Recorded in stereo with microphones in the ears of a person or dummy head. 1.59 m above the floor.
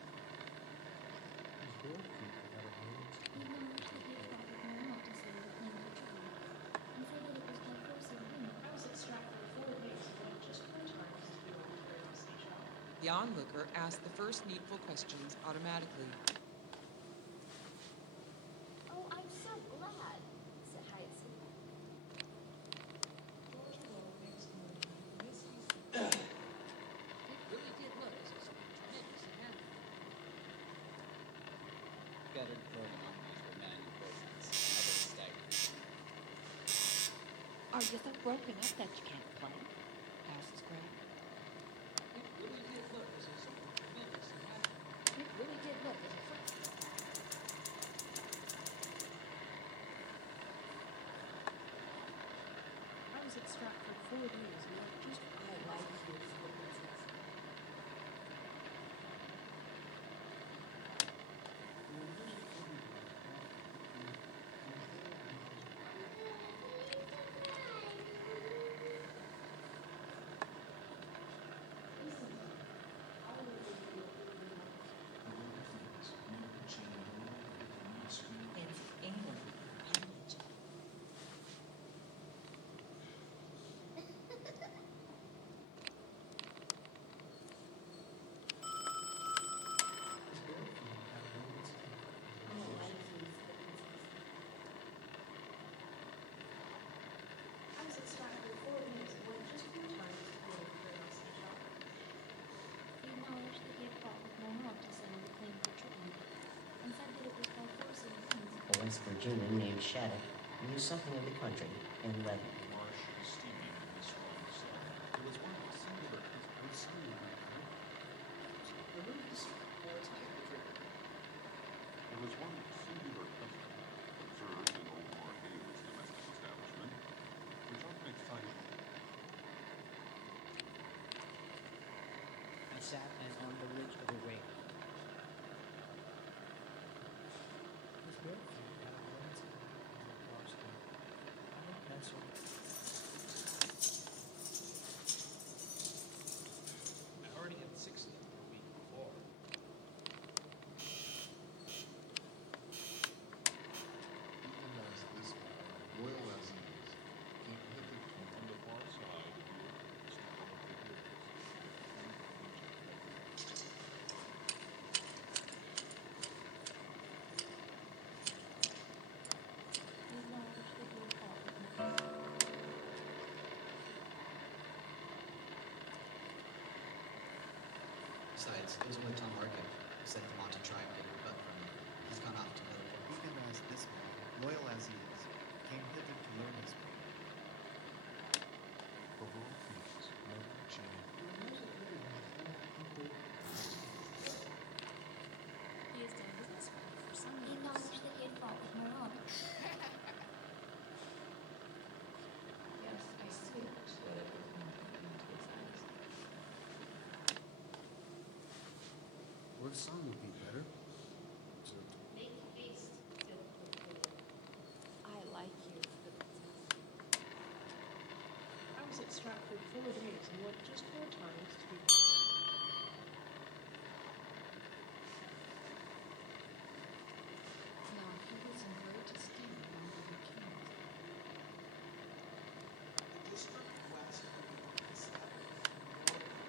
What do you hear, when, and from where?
1.6 s a man speaking: 25° left (ahead or behind), 0.9 m
3.3 s a woman speaking: 40° right (ahead or behind), 2.5 m
8.6 s a woman speaking: 50° left (ahead or behind), 8 m
13.0 s a woman speaking: 65° right (ahead or behind), 0.6 m
18.9 s a woman speaking: 20° left (ahead or behind), 1.6 m
23.5 s a woman speaking: 35° left (ahead or behind), 6.5 m
25.9 s a gasp: 25° left (ahead or behind), 2.5 m
27.3 s a woman speaking: 50° right (ahead or behind), 1.4 m
32.3 s a man speaking: 30° right (ahead or behind), 0.8 m
34.5 s a doorbell: 60° right (ahead or behind), 0.8 m
37.7 s a woman speaking: 40° right (ahead or behind), 0.5 m
42.1 s a woman speaking: 45° right (ahead or behind), 3.5 m
45.2 s a woman speaking: 25° left (ahead or behind), 0.7 m
46.5 s scissors: 85° left, 1.2 m
53.1 s a woman speaking: 60° left (ahead or behind), 0.5 m
55.4 s a woman speaking: 25° left (ahead or behind), 2.5 m
61.9 s a man speaking: 45° left (ahead or behind), 3.5 m
65.8 s singing: 55° right (ahead or behind), 1.5 m
72.0 s a woman speaking: 65° left (ahead or behind), 6.5 m
75.2 s a man speaking: 45° left (ahead or behind), 9 m
78.5 s a woman speaking: 25° right (ahead or behind), 3 m
84.0 s a giggle: 10° right (ahead or behind), 3 m
88.6 s a phone ringing: 5° left (ahead or behind), 0.6 m
90.3 s a man speaking: 60° left (ahead or behind), 4.5 m
92.5 s a woman speaking: 45° left (ahead or behind), 3 m
97.8 s a woman speaking: 75° left (ahead or behind), 6.5 m
103.0 s a woman speaking: 5° right (ahead or behind), 2.5 m
108.7 s a man speaking: 5° left (ahead or behind), 1.9 m
112.6 s a man speaking: 45° left (ahead or behind), 3 m
115.2 s a man speaking: 65° right (ahead or behind), 1.1 m
116.6 s a man speaking: 65° left (ahead or behind), 1.4 m
118.9 s a man speaking: centre (ahead or behind), 2.5 m
122.1 s a man speaking: 5° right (ahead or behind), 1.1 m
132.7 s a man speaking: 35° left (ahead or behind), 0.5 m
138.0 s a man speaking: 30° left (ahead or behind), 1.1 m
142.3 s keys jangling: 70° left (ahead or behind), 6.5 m
147.2 s a man speaking: 10° right (ahead or behind), 1.8 m
150.8 s a doorbell: 10° right (ahead or behind), 1.8 m
154.4 s a man speaking: 25° right (ahead or behind), 2.5 m
158.3 s a man speaking: 35° right (ahead or behind), 0.6 m
163.4 s scissors: 70° right (ahead or behind), 1.9 m
170.1 s a woman speaking: 20° left (ahead or behind), 1.3 m
171.8 s a guitar: 5° left (ahead or behind), 1.6 m
178.3 s a man speaking: 55° right (ahead or behind), 3 m
183.1 s a man speaking: 55° right (ahead or behind), 0.9 m
189.2 s a man speaking: centre (ahead or behind), 0.6 m
191.2 s a man speaking: 25° left (ahead or behind), 4.5 m
193.4 s a zipper: 75° left (ahead or behind), 8 m
195.9 s a woman speaking: 55° left (ahead or behind), 0.7 m
197.4 s a woman speaking: 85° left, 1.9 m
199.3 s laughter: 65° left (ahead or behind), 0.7 m
202.8 s a woman speaking: 55° right (ahead or behind), 2.5 m
209.6 s a man speaking: 55° left (ahead or behind), 0.9 m
212.1 s a woman speaking: 80° left, 9 m
215.0 s a woman speaking: centre (ahead or behind), 0.9 m
218.8 s a woman speaking: 5° right (ahead or behind), 2.5 m
221.9 s a bell: 30° left (ahead or behind), 0.5 m
227.9 s a woman speaking: 70° left (ahead or behind), 1.6 m
233.1 s a woman speaking: 80° left, 4 m